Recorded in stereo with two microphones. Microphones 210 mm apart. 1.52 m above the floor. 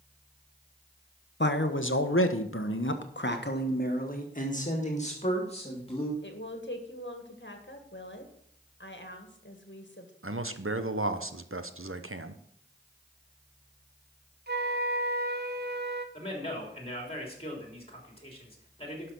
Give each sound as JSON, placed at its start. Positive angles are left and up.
{"t": 1.4, "sound": "a man speaking", "side_deg": 55, "distance_m": 1.1}
{"t": 6.2, "sound": "a woman speaking", "side_deg": 60, "distance_m": 1.8}
{"t": 10.2, "sound": "a man speaking", "side_deg": -85, "distance_m": 0.9}
{"t": 14.5, "sound": "a flute", "side_deg": -50, "distance_m": 1.1}
{"t": 16.1, "sound": "a man speaking", "side_deg": 25, "distance_m": 3.0}